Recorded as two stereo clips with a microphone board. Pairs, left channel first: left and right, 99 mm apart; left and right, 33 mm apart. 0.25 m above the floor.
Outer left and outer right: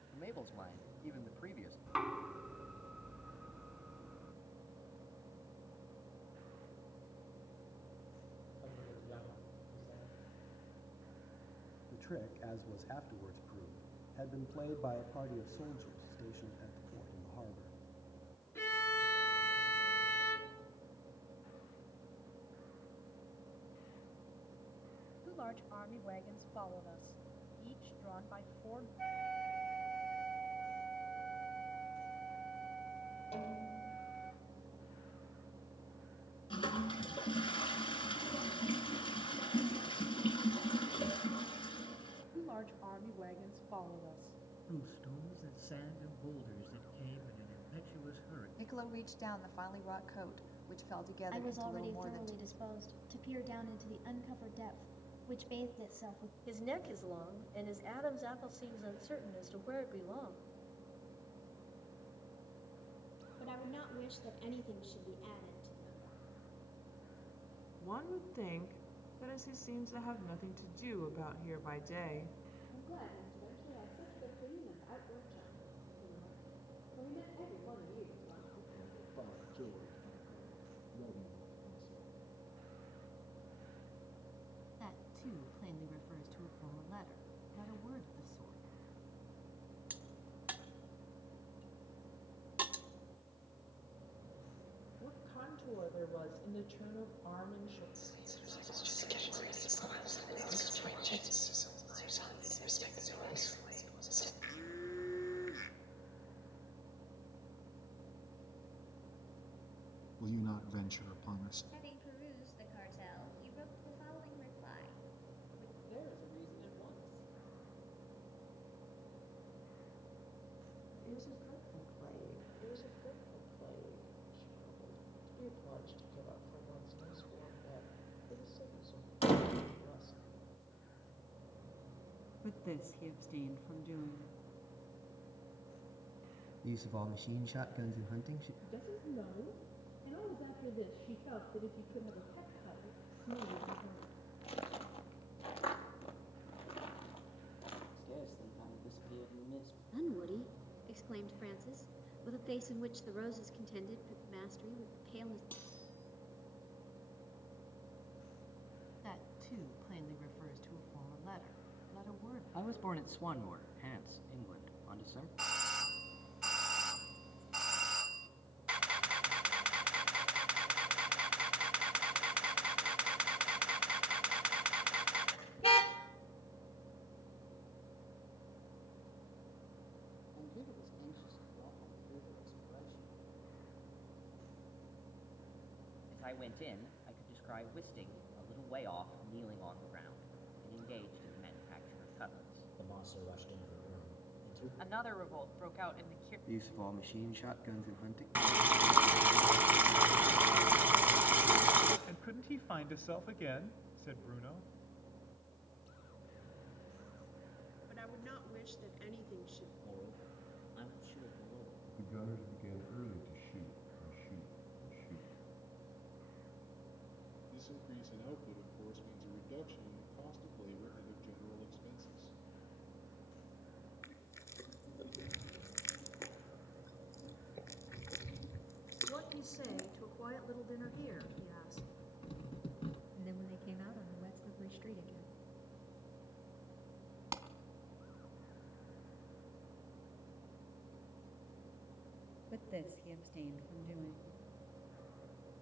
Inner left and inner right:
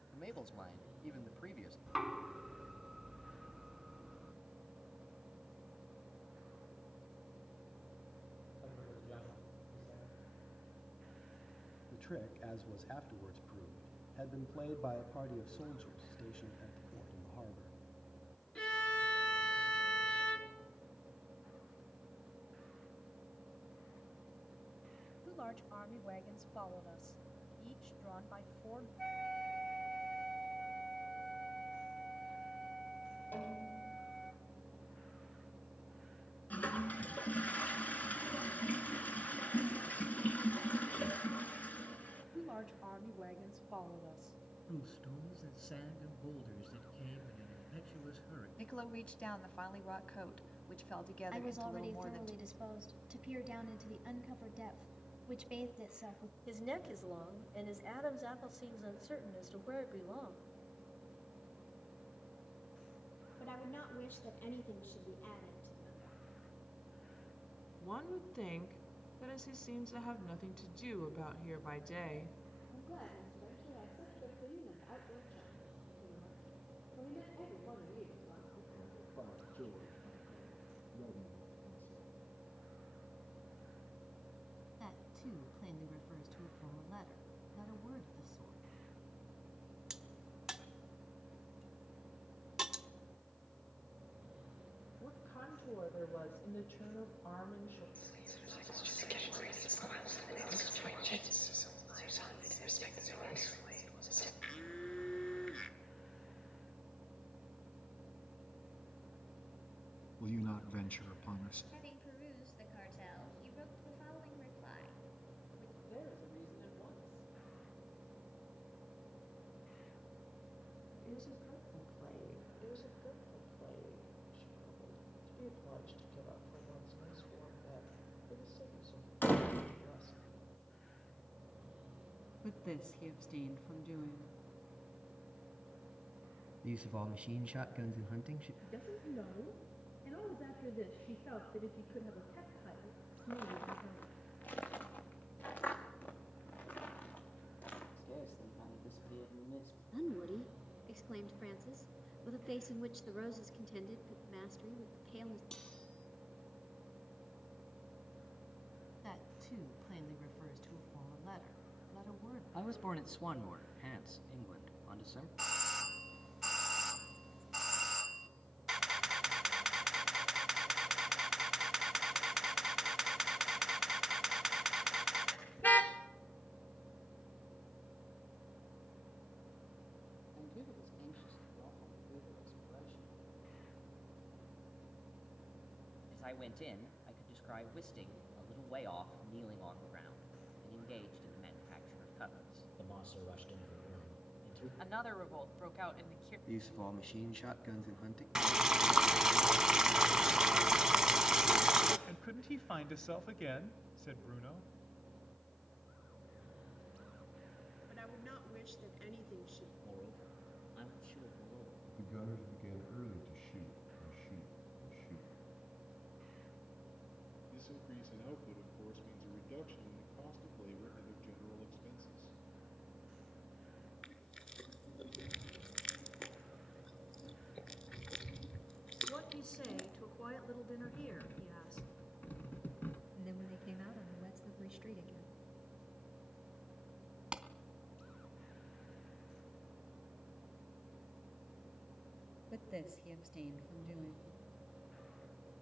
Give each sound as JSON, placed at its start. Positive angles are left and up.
{"t": 0.1, "sound": "a man speaking", "side_deg": 20, "distance_m": 1.0}
{"t": 1.9, "sound": "knocking", "side_deg": -5, "distance_m": 1.4}
{"t": 8.6, "sound": "a man speaking", "side_deg": 40, "distance_m": 9.0}
{"t": 11.9, "sound": "a man speaking", "side_deg": 30, "distance_m": 1.5}
{"t": 18.6, "sound": "a violin", "side_deg": 25, "distance_m": 3.0}
{"t": 25.2, "sound": "a woman speaking", "side_deg": 15, "distance_m": 1.3}
{"t": 29.0, "sound": "a flute", "side_deg": 5, "distance_m": 3.0}
{"t": 33.3, "sound": "a snare drum", "side_deg": 80, "distance_m": 5.0}
{"t": 36.5, "sound": "a toilet flushing", "side_deg": 60, "distance_m": 1.9}
{"t": 42.3, "sound": "a woman speaking", "side_deg": -15, "distance_m": 1.4}
{"t": 44.7, "sound": "a man speaking", "side_deg": 20, "distance_m": 2.5}
{"t": 48.6, "sound": "a woman speaking", "side_deg": 35, "distance_m": 1.5}
{"t": 51.3, "sound": "a woman speaking", "side_deg": -20, "distance_m": 2.0}
{"t": 56.5, "sound": "a woman speaking", "side_deg": -5, "distance_m": 1.5}
{"t": 63.4, "sound": "a woman speaking", "side_deg": 70, "distance_m": 6.5}
{"t": 67.8, "sound": "a woman speaking", "side_deg": 25, "distance_m": 1.9}
{"t": 72.7, "sound": "a woman speaking", "side_deg": 50, "distance_m": 7.5}
{"t": 78.7, "sound": "a man speaking", "side_deg": 55, "distance_m": 7.5}
{"t": 84.8, "sound": "a woman speaking", "side_deg": -5, "distance_m": 1.4}
{"t": 89.9, "sound": "a crack", "side_deg": -15, "distance_m": 1.5}
{"t": 95.0, "sound": "a woman speaking", "side_deg": 80, "distance_m": 8.0}
{"t": 98.0, "sound": "whispering", "side_deg": 45, "distance_m": 4.0}
{"t": 104.4, "sound": "a blender", "side_deg": 35, "distance_m": 2.0}
{"t": 110.2, "sound": "a man speaking", "side_deg": 45, "distance_m": 1.9}
{"t": 111.7, "sound": "a woman speaking", "side_deg": 30, "distance_m": 5.5}
{"t": 115.8, "sound": "a woman speaking", "side_deg": 75, "distance_m": 7.0}
{"t": 120.9, "sound": "a woman speaking", "side_deg": 30, "distance_m": 10.0}
{"t": 122.5, "sound": "a woman speaking", "side_deg": 45, "distance_m": 10.0}
{"t": 129.2, "sound": "a door slam", "side_deg": 75, "distance_m": 6.5}
{"t": 132.4, "sound": "a woman speaking", "side_deg": 25, "distance_m": 2.5}
{"t": 136.6, "sound": "a man speaking", "side_deg": -35, "distance_m": 1.1}
{"t": 138.6, "sound": "a woman speaking", "side_deg": 60, "distance_m": 5.0}
{"t": 143.3, "sound": "footsteps", "side_deg": 80, "distance_m": 3.5}
{"t": 148.0, "sound": "a man speaking", "side_deg": 65, "distance_m": 8.5}
{"t": 149.9, "sound": "a woman speaking", "side_deg": 0, "distance_m": 3.5}
{"t": 155.5, "sound": "cutlery clinking", "side_deg": 20, "distance_m": 6.0}
{"t": 159.0, "sound": "a woman speaking", "side_deg": 10, "distance_m": 2.0}
{"t": 162.5, "sound": "a man speaking", "side_deg": 20, "distance_m": 2.0}
{"t": 165.4, "sound": "a doorbell", "side_deg": -5, "distance_m": 1.4}
{"t": 168.7, "sound": "a camera shutter", "side_deg": -10, "distance_m": 2.5}
{"t": 175.6, "sound": "a car horn", "side_deg": 70, "distance_m": 2.0}
{"t": 180.3, "sound": "a man speaking", "side_deg": 40, "distance_m": 7.0}
{"t": 186.1, "sound": "a man speaking", "side_deg": 15, "distance_m": 1.4}
{"t": 192.8, "sound": "a man speaking", "side_deg": 35, "distance_m": 7.0}
{"t": 194.8, "sound": "a woman speaking", "side_deg": 15, "distance_m": 1.3}
{"t": 196.5, "sound": "a man speaking", "side_deg": 20, "distance_m": 2.0}
{"t": 198.3, "sound": "boiling", "side_deg": -20, "distance_m": 1.3}
{"t": 202.1, "sound": "a man speaking", "side_deg": 20, "distance_m": 1.0}
{"t": 207.9, "sound": "a woman speaking", "side_deg": 5, "distance_m": 4.0}
{"t": 209.8, "sound": "a man speaking", "side_deg": 25, "distance_m": 4.0}
{"t": 211.9, "sound": "a man speaking", "side_deg": 20, "distance_m": 2.5}
{"t": 217.5, "sound": "a man speaking", "side_deg": 35, "distance_m": 6.5}
{"t": 224.0, "sound": "crushing", "side_deg": 30, "distance_m": 1.7}
{"t": 229.1, "sound": "a woman speaking", "side_deg": 30, "distance_m": 3.5}
{"t": 230.8, "sound": "cutlery clinking", "side_deg": 65, "distance_m": 1.3}
{"t": 233.2, "sound": "a woman speaking", "side_deg": -15, "distance_m": 4.0}
{"t": 237.3, "sound": "a clap", "side_deg": -30, "distance_m": 1.8}
{"t": 242.5, "sound": "a woman speaking", "side_deg": -15, "distance_m": 4.0}